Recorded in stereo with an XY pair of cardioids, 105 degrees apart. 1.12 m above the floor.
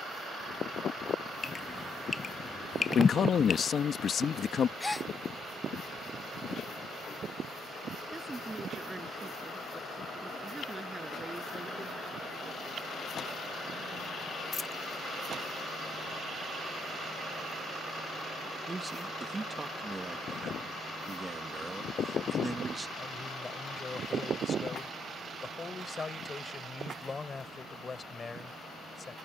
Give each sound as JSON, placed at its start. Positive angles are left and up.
{"t": 1.4, "sound": "dripping", "azimuth_deg": 35}
{"t": 3.0, "sound": "a man speaking", "azimuth_deg": 50}
{"t": 4.8, "sound": "a gasp", "azimuth_deg": 10}
{"t": 8.1, "sound": "a woman speaking", "azimuth_deg": -20}
{"t": 14.5, "sound": "a dropped coin", "azimuth_deg": 30}
{"t": 18.7, "sound": "a man speaking", "azimuth_deg": -25}
{"t": 23.0, "sound": "a man speaking", "azimuth_deg": 30}